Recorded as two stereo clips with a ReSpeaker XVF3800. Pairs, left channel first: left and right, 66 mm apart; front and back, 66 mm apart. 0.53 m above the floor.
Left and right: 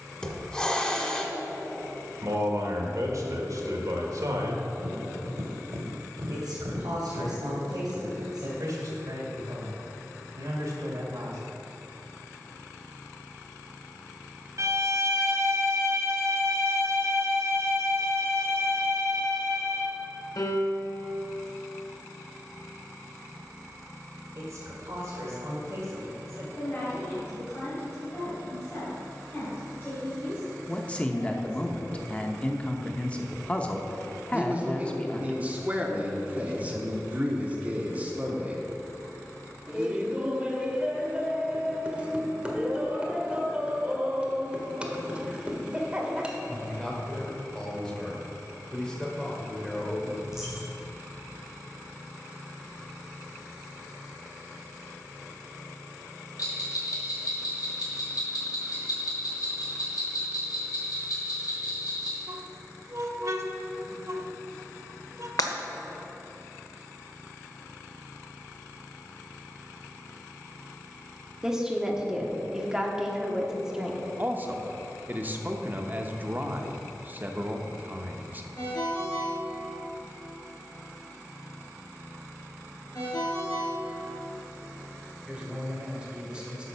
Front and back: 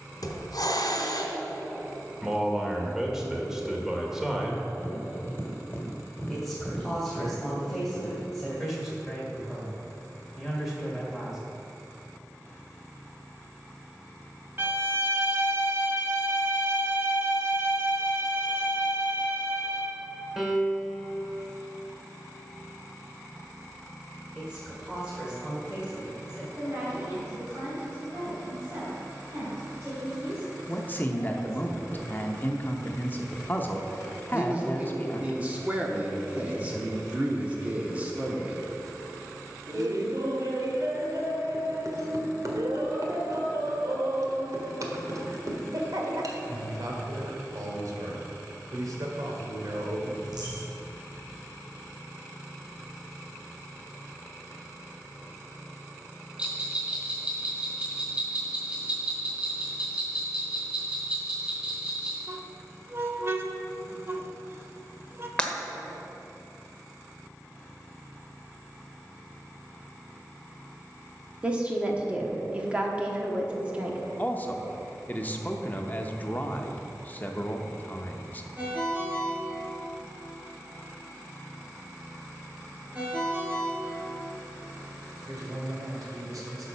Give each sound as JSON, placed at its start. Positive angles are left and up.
{"t": 0.2, "sound": "a hiss", "azimuth_deg": 15, "distance_m": 1.1}
{"t": 2.2, "sound": "a man speaking", "azimuth_deg": -100, "distance_m": 1.6}
{"t": 4.8, "sound": "tapping", "azimuth_deg": -60, "distance_m": 1.4}
{"t": 6.3, "sound": "a woman speaking", "azimuth_deg": -85, "distance_m": 3.0}
{"t": 8.6, "sound": "a man speaking", "azimuth_deg": -95, "distance_m": 1.7}
{"t": 14.6, "sound": "a violin", "azimuth_deg": -125, "distance_m": 1.2}
{"t": 20.4, "sound": "a piano", "azimuth_deg": 95, "distance_m": 1.5}
{"t": 24.4, "sound": "a woman speaking", "azimuth_deg": -105, "distance_m": 2.0}
{"t": 26.6, "sound": "a woman speaking", "azimuth_deg": 140, "distance_m": 3.0}
{"t": 30.7, "sound": "a man speaking", "azimuth_deg": 30, "distance_m": 0.8}
{"t": 34.3, "sound": "a man speaking", "azimuth_deg": -135, "distance_m": 1.1}
{"t": 39.7, "sound": "laughter", "azimuth_deg": -160, "distance_m": 1.5}
{"t": 46.5, "sound": "a man speaking", "azimuth_deg": 165, "distance_m": 1.7}
{"t": 50.2, "sound": "a dropped coin", "azimuth_deg": -175, "distance_m": 3.0}
{"t": 56.4, "sound": "a bell", "azimuth_deg": 110, "distance_m": 2.5}
{"t": 62.3, "sound": "a squeak", "azimuth_deg": -125, "distance_m": 0.8}
{"t": 65.4, "sound": "breaking glass", "azimuth_deg": 75, "distance_m": 0.9}
{"t": 71.4, "sound": "a woman speaking", "azimuth_deg": -155, "distance_m": 1.1}
{"t": 74.2, "sound": "a man speaking", "azimuth_deg": -45, "distance_m": 0.8}
{"t": 78.6, "sound": "a ringtone", "azimuth_deg": 110, "distance_m": 3.0}
{"t": 85.2, "sound": "a man speaking", "azimuth_deg": -165, "distance_m": 2.0}